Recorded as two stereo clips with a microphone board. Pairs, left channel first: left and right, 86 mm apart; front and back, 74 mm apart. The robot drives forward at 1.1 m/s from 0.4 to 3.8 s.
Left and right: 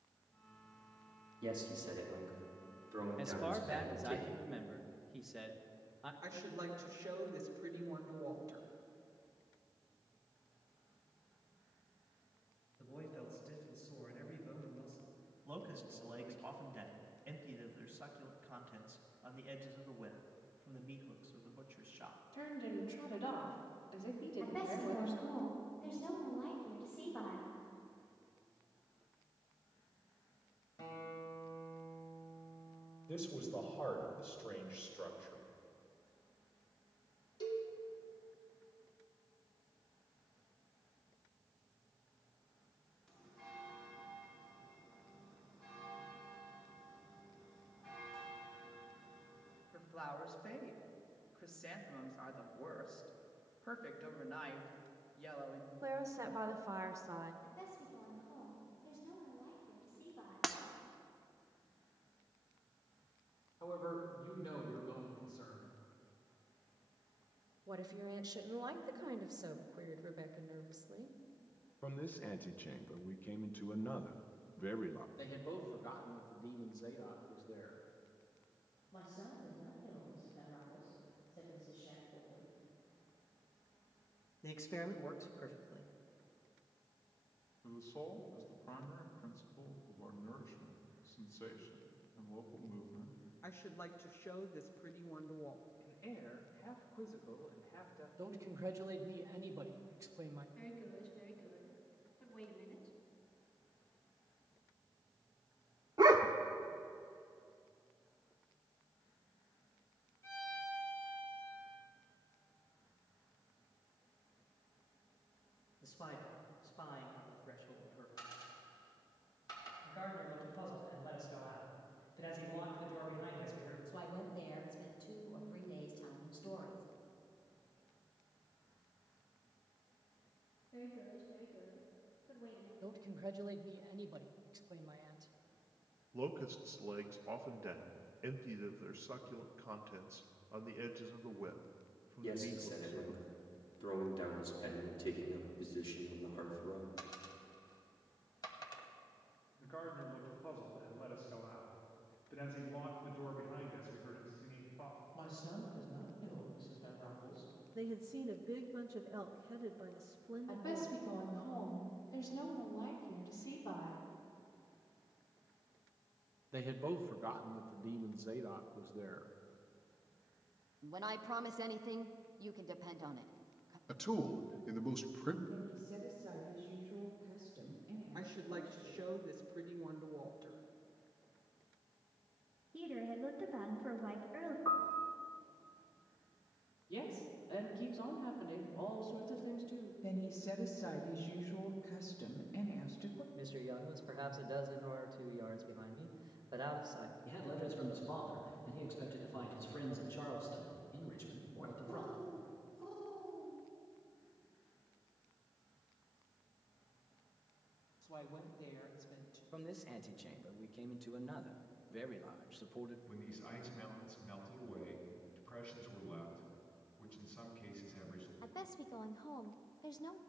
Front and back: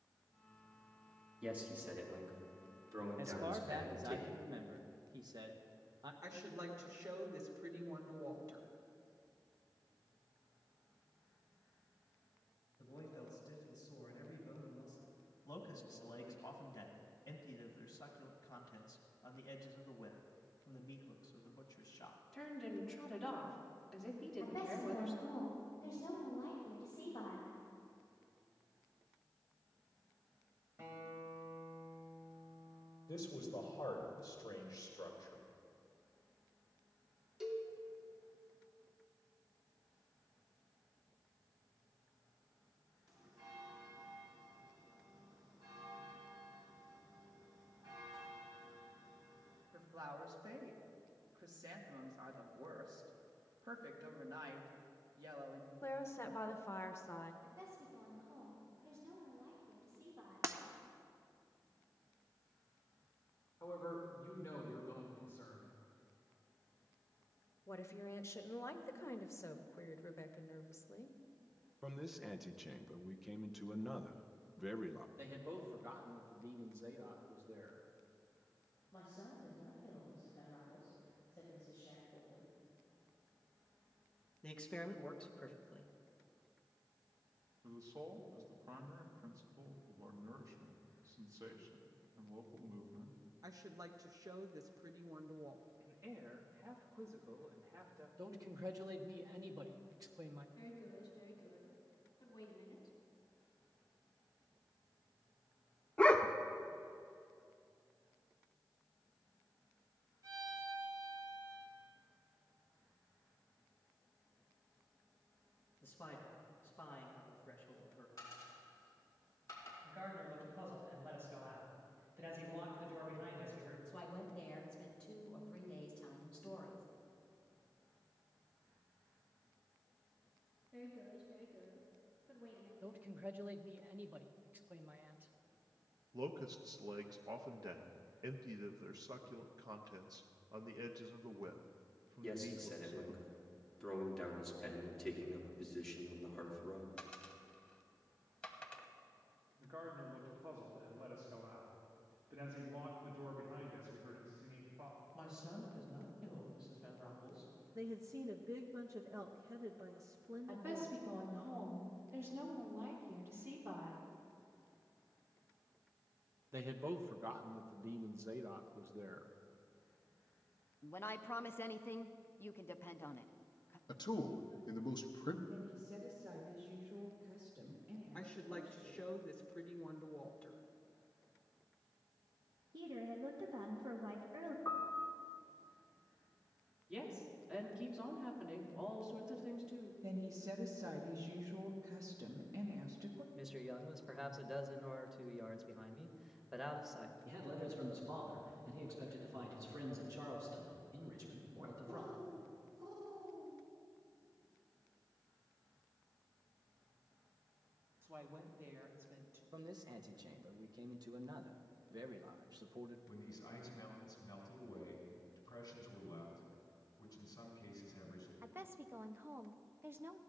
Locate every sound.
1.4 s a man speaking: 105° right, 1.6 m; by 4.2 s 155° right, 3.5 m
3.2 s a man speaking: 170° right, 0.6 m; by 6.1 s 175° right, 1.1 m
6.2 s a woman speaking: 140° right, 2 m
12.8 s a man speaking: 25° left, 3.5 m
15.4 s a man speaking: 20° right, 1.3 m
22.3 s a woman speaking: 85° left, 2.5 m
24.4 s a woman speaking: 20° left, 2.5 m
30.8 s a guitar: 130° left, 2.5 m
33.1 s a man speaking: 30° left, 2.5 m
37.4 s a cowbell: 100° left, 2.5 m
43.1 s a bell: 170° left, 5.5 m
49.7 s a woman speaking: 170° left, 1.7 m
55.8 s a woman speaking: 45° right, 0.9 m
57.4 s a woman speaking: 140° left, 3.5 m
60.4 s breaking glass: 175° left, 0.6 m
63.6 s a man speaking: 60° left, 3.5 m
67.7 s a woman speaking: 50° right, 0.8 m
71.8 s a man speaking: 100° left, 0.6 m
75.2 s a man speaking: 130° left, 1.7 m
78.9 s a woman speaking: 60° left, 5 m
84.4 s a man speaking: 70° left, 1.0 m
87.6 s a man speaking: 140° left, 1.4 m
93.4 s a woman speaking: 150° left, 0.6 m
95.8 s a man speaking: 135° left, 1.7 m
98.2 s a man speaking: 145° right, 1.2 m
100.5 s a woman speaking: 20° left, 3.5 m
106.0 s a dog barking: 70° right, 0.7 m
110.2 s a violin: 145° left, 1.9 m
115.8 s a man speaking: 55° left, 1.3 m
118.2 s a dropped coin: 50° left, 4.5 m
119.8 s a man speaking: 125° left, 6 m
123.8 s a woman speaking: 75° left, 5 m
130.7 s a woman speaking: 105° left, 2 m
132.8 s a man speaking: 120° right, 0.9 m
136.1 s a man speaking: 150° right, 0.6 m
142.2 s a man speaking: 85° left, 2.5 m
147.0 s a dropped coin: 75° left, 1.2 m
149.6 s a man speaking: 150° left, 1.7 m
155.1 s a woman speaking: 100° left, 6 m
157.8 s a woman speaking: 140° right, 0.6 m
160.5 s a woman speaking: 130° left, 3 m
166.5 s a man speaking: 145° right, 0.6 m
170.8 s a woman speaking: 55° right, 0.6 m
173.9 s a man speaking: 5° left, 0.8 m
175.5 s a woman speaking: 130° right, 1.6 m
178.1 s a woman speaking: 75° right, 0.9 m
182.7 s a woman speaking: 165° right, 1.1 m
184.7 s a piano: 35° left, 1.2 m
186.9 s a woman speaking: 105° left, 2 m
190.0 s a woman speaking: 140° left, 1.4 m
193.3 s a man speaking: 95° right, 1.2 m
197.2 s a man speaking: 145° left, 3 m
201.9 s a bird: 165° left, 2.0 m
208.0 s a woman speaking: 125° left, 1.5 m
209.5 s a man speaking: straight behind, 0.9 m
213.1 s a man speaking: 25° left, 4 m
218.4 s a woman speaking: 125° left, 0.7 m